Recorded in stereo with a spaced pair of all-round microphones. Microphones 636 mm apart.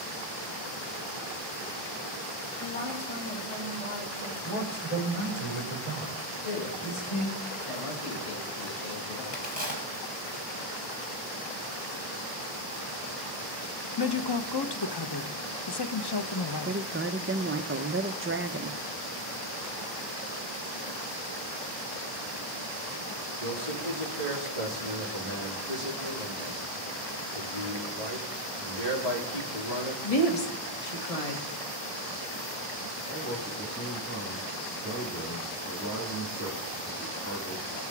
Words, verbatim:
What's the matter with the dog? Is he? There must be things he's Major Croft, go to the cupboard. The second shelf on the right. He guarded them like a little dragon. Wilson is a fair specimen of a man physically and mentally. To breathe life and thereby keep the running. Nibs, she cried. Almost at the same time, Jojo, a rising foot of his purple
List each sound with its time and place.
2.6 s a woman speaking: 65° left (ahead or behind), 4.5 m; by 4.3 s 50° left (ahead or behind), 5 m
4.4 s a man speaking: 60° left (ahead or behind), 4.5 m
6.4 s a man speaking: 55° left (ahead or behind), 9 m
9.3 s a crack: 40° left (ahead or behind), 4.5 m
14.0 s a woman speaking: 40° left (ahead or behind), 0.8 m
16.6 s a woman speaking: 20° right (ahead or behind), 0.5 m
23.4 s a man speaking: 80° left, 3.5 m
30.0 s a woman speaking: 65° left (ahead or behind), 1.8 m
33.1 s a man speaking: 25° left (ahead or behind), 2.5 m